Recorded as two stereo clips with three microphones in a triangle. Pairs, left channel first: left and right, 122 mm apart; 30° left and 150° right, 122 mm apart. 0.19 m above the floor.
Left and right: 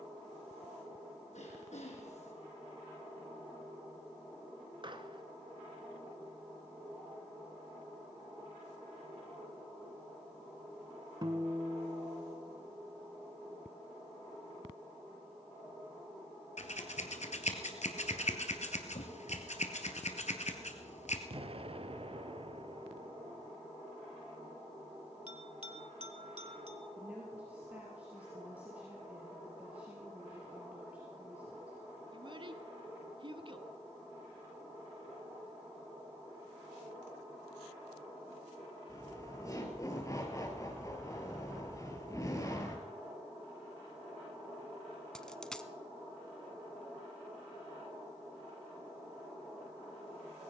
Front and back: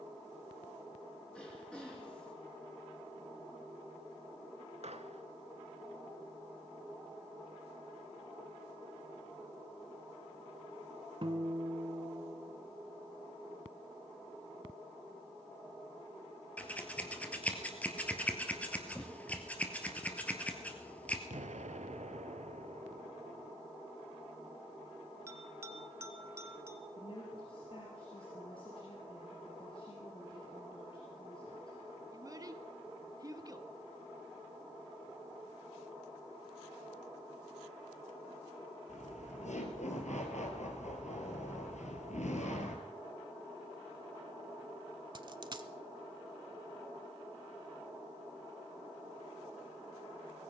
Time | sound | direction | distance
1.3 | throat clearing | 110° left | 3 m
4.8 | a gunshot | 135° right | 1.0 m
11.2 | a guitar | 130° right | 1.4 m
16.6 | scissors | 110° left | 1.5 m
21.3 | an explosion | 130° right | 0.5 m
25.3 | a bell | 85° right | 1.0 m
27.0 | a woman speaking | 10° right | 4 m
32.1 | a child speaking | 105° right | 1.0 m
38.9 | laughter | 30° left | 3 m
45.1 | a dropped coin | 175° left | 0.6 m